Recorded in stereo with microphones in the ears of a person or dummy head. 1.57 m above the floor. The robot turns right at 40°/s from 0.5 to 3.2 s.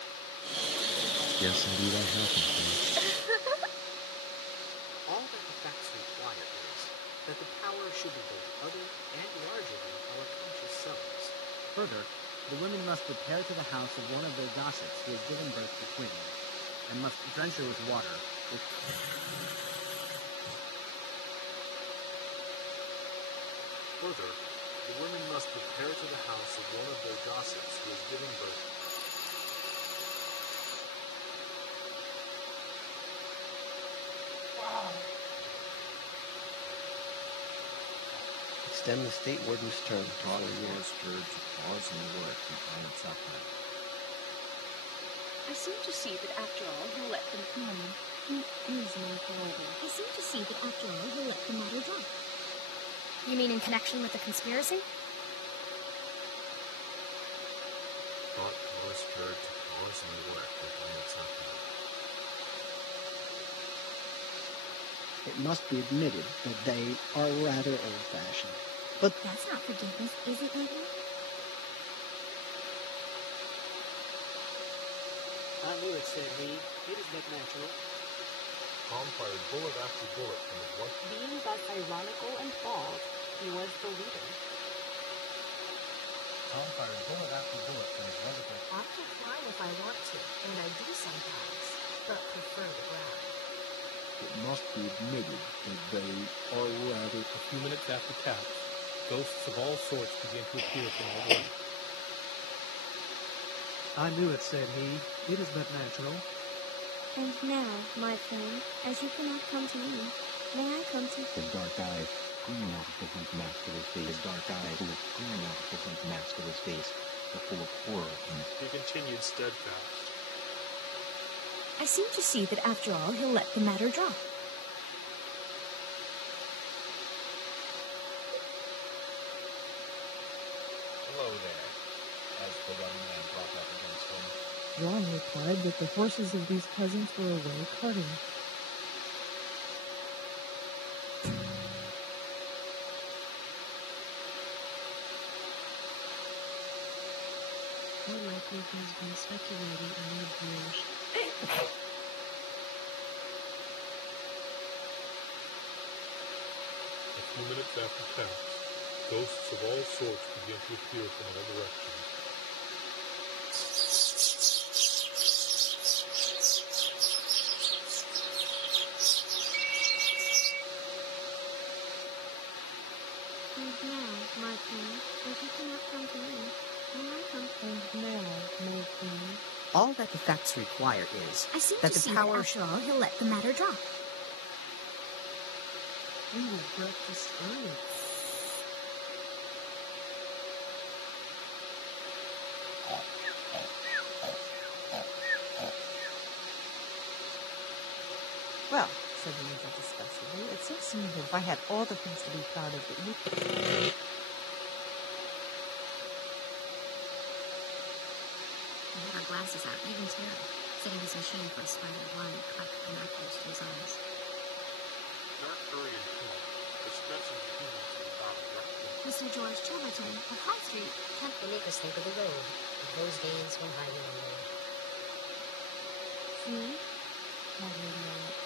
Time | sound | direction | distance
1.4 | a man speaking | 15° left | ?
3.0 | a giggle | 5° right (ahead or behind) | ?
5.1 | a man speaking | 75° left (ahead or behind) | ?
11.8 | a man speaking | 85° right | ?
18.7 | a toilet flushing | 35° left (ahead or behind) | ?
24.0 | a man speaking | 80° left | ?
28.8 | a phone ringing | 15° left (ahead or behind) | ?
34.6 | a shout | 5° right (ahead or behind) | ?
38.7 | a man speaking | 60° left (ahead or behind) | ?
40.2 | a man speaking | 50° right (ahead or behind) | ?
45.5 | a woman speaking | centre (ahead or behind) | ?
47.5 | a woman speaking | 45° right (ahead or behind) | ?
49.8 | a woman speaking | 30° right (ahead or behind) | ?
53.3 | a woman speaking | 55° left (ahead or behind) | ?
58.4 | a man speaking | 75° right (ahead or behind) | ?
65.3 | a man speaking | 40° left (ahead or behind) | ?
69.2 | a woman speaking | 80° right | ?
75.6 | a man speaking | 35° left (ahead or behind) | ?
78.9 | a man speaking | 15° right (ahead or behind) | ?
81.0 | a woman speaking | 5° left (ahead or behind) | ?
86.5 | a man speaking | 60° left (ahead or behind) | ?
88.7 | a woman speaking | 80° left | ?
94.2 | a man speaking | 45° left (ahead or behind) | ?
97.3 | a man speaking | 35° left (ahead or behind) | ?
100.6 | a sliding door | 35° left (ahead or behind) | ?
104.0 | a man speaking | 80° left | ?
107.2 | a woman speaking | 50° right (ahead or behind) | ?
111.4 | a man speaking | 10° left (ahead or behind) | ?
114.1 | a man speaking | centre (ahead or behind) | ?
118.6 | a man speaking | 65° left (ahead or behind) | ?
121.8 | a woman speaking | 40° right (ahead or behind) | ?
128.3 | a cowbell | 55° right (ahead or behind) | ?
131.1 | a man speaking | 40° left (ahead or behind) | ?
134.8 | a woman speaking | 35° right (ahead or behind) | ?
141.2 | a thud | 50° right (ahead or behind) | ?
148.1 | a woman speaking | 55° left (ahead or behind) | ?
151.1 | a sneeze | 30° left (ahead or behind) | ?
157.2 | a man speaking | 45° left (ahead or behind) | ?
163.5 | a bird | 85° right | ?
169.5 | a ringtone | 60° right (ahead or behind) | ?
173.6 | a woman speaking | centre (ahead or behind) | ?
177.6 | a woman speaking | 30° right (ahead or behind) | ?
179.7 | a man speaking | 70° left (ahead or behind) | ?
181.5 | a woman speaking | 65° right (ahead or behind) | ?
186.3 | a woman speaking | 75° left (ahead or behind) | ?
187.9 | a hiss | 10° left (ahead or behind) | ?
192.8 | snoring | 10° left (ahead or behind) | ?
198.7 | a woman speaking | 20° left (ahead or behind) | ?
203.2 | sawing | 30° left (ahead or behind) | ?
208.9 | a woman speaking | 85° left | ?
215.4 | a man speaking | 85° left | ?
219.0 | a woman speaking | 90° left | ?
221.4 | a woman speaking | 60° left (ahead or behind) | ?
226.3 | a woman speaking | 5° right (ahead or behind) | ?